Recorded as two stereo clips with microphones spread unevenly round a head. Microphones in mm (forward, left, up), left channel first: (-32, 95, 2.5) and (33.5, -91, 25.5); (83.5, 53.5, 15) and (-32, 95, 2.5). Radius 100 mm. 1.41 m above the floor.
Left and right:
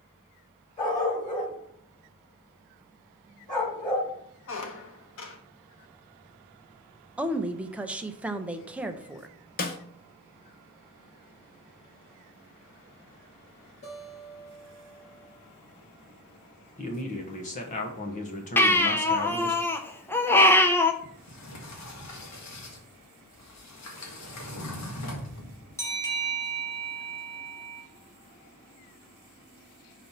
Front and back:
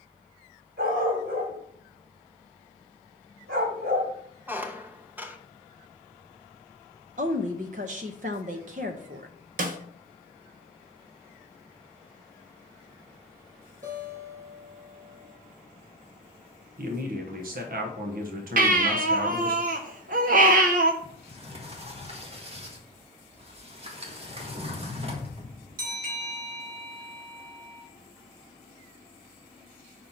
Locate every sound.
0.8 s a dog barking: 175° right, 3.5 m
4.5 s a squeak: 80° left, 1.0 m
7.2 s a woman speaking: 155° right, 0.5 m
9.6 s a snare drum: 160° left, 0.7 m
13.8 s a guitar: 140° left, 4 m
16.8 s a man speaking: 165° left, 0.9 m
18.6 s a baby crying: 165° right, 0.5 m
21.0 s a sliding door: 120° left, 1.5 m
25.8 s a bell: 170° right, 1.9 m